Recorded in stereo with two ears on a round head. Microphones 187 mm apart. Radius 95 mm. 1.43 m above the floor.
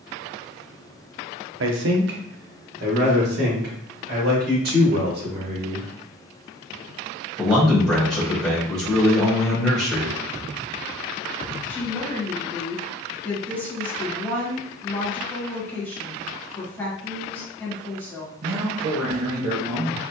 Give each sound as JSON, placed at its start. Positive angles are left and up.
{"t": 1.6, "sound": "a man speaking", "side_deg": -60, "distance_m": 0.6}
{"t": 7.4, "sound": "a man speaking", "side_deg": 5, "distance_m": 1.2}
{"t": 11.7, "sound": "a woman speaking", "side_deg": 10, "distance_m": 1.3}
{"t": 18.4, "sound": "a man speaking", "side_deg": -65, "distance_m": 1.3}